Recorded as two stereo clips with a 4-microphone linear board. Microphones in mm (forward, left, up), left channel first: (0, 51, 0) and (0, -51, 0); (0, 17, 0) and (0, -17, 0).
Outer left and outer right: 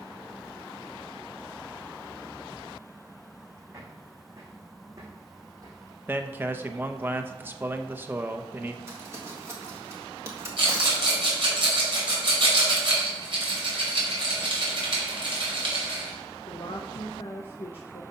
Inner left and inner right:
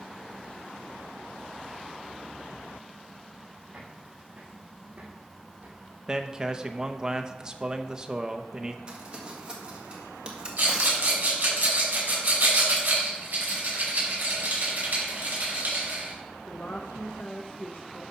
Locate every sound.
3.7 s footsteps: 25° right (ahead or behind), 5 m; by 5.8 s 45° right (ahead or behind), 3 m
6.1 s a man speaking: 20° right (ahead or behind), 0.8 m
8.9 s crumpling: 30° right (ahead or behind), 1.6 m
10.6 s a rattle: 55° right (ahead or behind), 5 m
16.5 s a woman speaking: 75° left (ahead or behind), 0.9 m